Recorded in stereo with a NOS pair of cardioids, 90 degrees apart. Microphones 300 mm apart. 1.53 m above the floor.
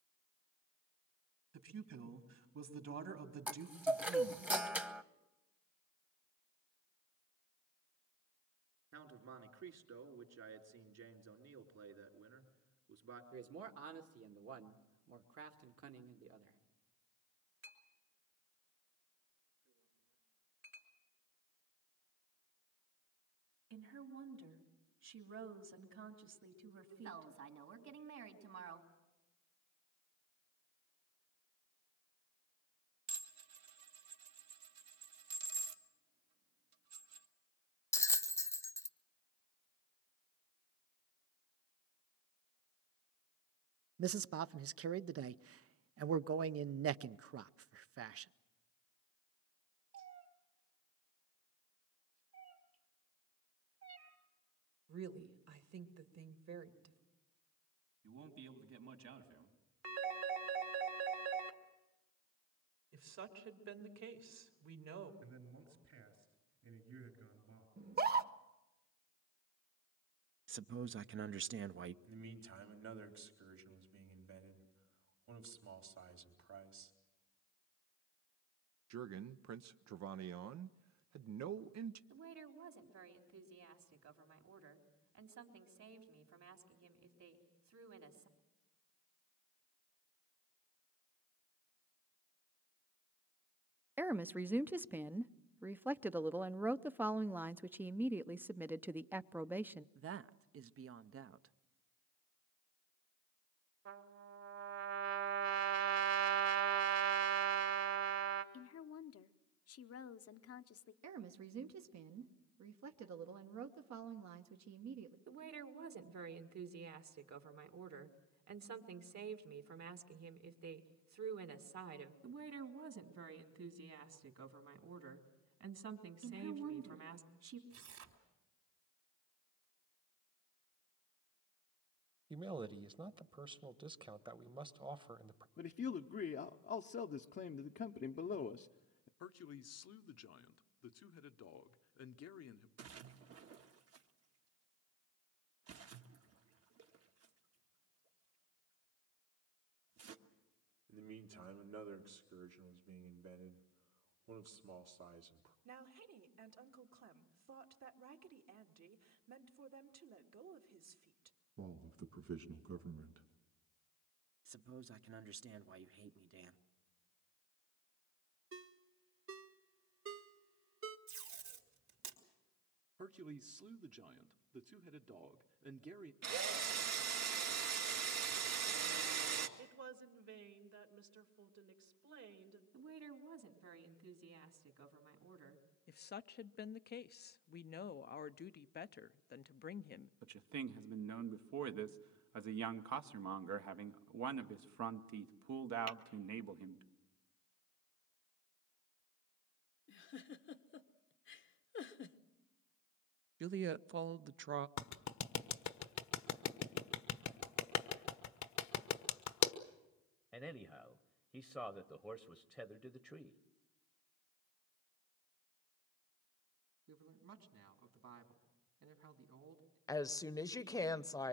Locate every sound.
1.5 s a man speaking: 60° right, 3 m
3.5 s a chime: 5° right, 1.1 m
8.9 s a man speaking: 60° right, 3.5 m
13.3 s a man speaking: 55° right, 1.7 m
17.6 s a clink: 60° right, 3.5 m
23.7 s a woman speaking: 60° right, 3 m
26.9 s a woman speaking: 60° right, 3.5 m
33.1 s dishes clattering: 70° right, 1.9 m
37.9 s a bell: 10° left, 0.8 m
44.0 s a man speaking: 50° right, 0.7 m
49.9 s a cat meowing: 65° right, 4 m
54.9 s a woman speaking: 60° right, 2.5 m
58.0 s a man speaking: 60° right, 3.5 m
59.8 s a phone ringing: 55° right, 2.0 m
62.9 s a woman speaking: 65° right, 3 m
65.2 s a man speaking: 60° right, 4 m
67.8 s a scream: 30° right, 1.3 m
70.5 s a man speaking: 40° right, 0.8 m
72.0 s a man speaking: 65° right, 3.5 m
78.9 s a man speaking: 65° right, 0.7 m
82.1 s a woman speaking: 65° right, 3.5 m
94.0 s a woman speaking: 5° right, 0.6 m
100.0 s a woman speaking: 45° right, 0.8 m
103.8 s a trumpet: 65° right, 3 m
108.5 s a woman speaking: 50° left, 0.9 m
111.0 s a woman speaking: 65° right, 1.3 m
115.3 s a woman speaking: 65° right, 2.5 m
122.2 s a woman speaking: 55° right, 2.5 m
126.2 s a woman speaking: 60° right, 3.5 m
127.7 s tearing paper: 65° right, 3.5 m
132.3 s a man speaking: 15° right, 1.2 m
135.6 s a man speaking: 35° left, 0.8 m
139.2 s a man speaking: 55° left, 1.0 m
142.8 s a splash: 55° right, 1.6 m
150.9 s a man speaking: 60° right, 1.7 m
155.7 s a woman speaking: 60° right, 2 m
161.6 s a man speaking: 50° right, 2.5 m
164.4 s a man speaking: 45° right, 1.2 m
168.5 s a ringtone: 45° right, 1.3 m
171.1 s tape being pulled: 70° right, 3.5 m
173.0 s a man speaking: 25° right, 1.0 m
176.2 s a drill: 55° right, 3 m
179.6 s a woman speaking: 65° right, 3 m
182.7 s a woman speaking: 60° right, 3 m
185.9 s a woman speaking: 35° left, 0.6 m
190.2 s a man speaking: 65° right, 1.3 m
195.9 s tapping: 60° right, 2 m
199.9 s a giggle: 40° left, 1.0 m
203.4 s a woman speaking: 40° right, 0.6 m
204.8 s a clap: 65° left, 1.3 m
210.3 s a man speaking: 5° right, 1.1 m
216.9 s a man speaking: 60° right, 3 m
219.9 s a woman speaking: 10° left, 1.0 m